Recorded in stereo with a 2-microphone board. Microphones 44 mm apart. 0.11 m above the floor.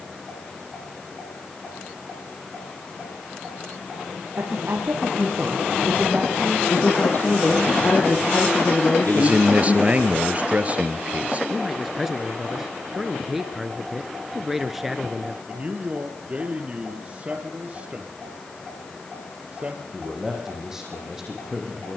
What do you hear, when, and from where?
4.4 s a woman speaking: 55° right (ahead or behind), 4 m; by 6.6 s 25° right (ahead or behind), 5.5 m
6.7 s a woman speaking: 50° left (ahead or behind), 4 m
9.1 s a man speaking: 30° right (ahead or behind), 2.0 m
11.5 s a man speaking: 5° right (ahead or behind), 1.3 m
15.5 s a man speaking: 30° right (ahead or behind), 3 m
19.9 s a man speaking: 10° right (ahead or behind), 5 m